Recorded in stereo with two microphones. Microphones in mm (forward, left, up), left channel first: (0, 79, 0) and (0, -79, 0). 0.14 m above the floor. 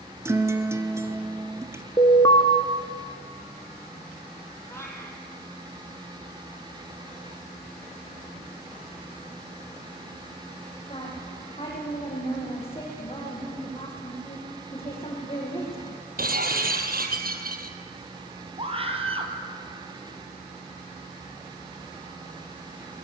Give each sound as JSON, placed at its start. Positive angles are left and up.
{"t": 0.2, "sound": "a guitar", "side_deg": -15, "distance_m": 1.3}
{"t": 2.0, "sound": "an alarm", "side_deg": 25, "distance_m": 1.7}
{"t": 4.7, "sound": "a cat meowing", "side_deg": 15, "distance_m": 3.0}
{"t": 10.9, "sound": "a woman speaking", "side_deg": 35, "distance_m": 8.0}
{"t": 16.2, "sound": "breaking glass", "side_deg": -65, "distance_m": 1.7}
{"t": 18.6, "sound": "a scream", "side_deg": -35, "distance_m": 3.0}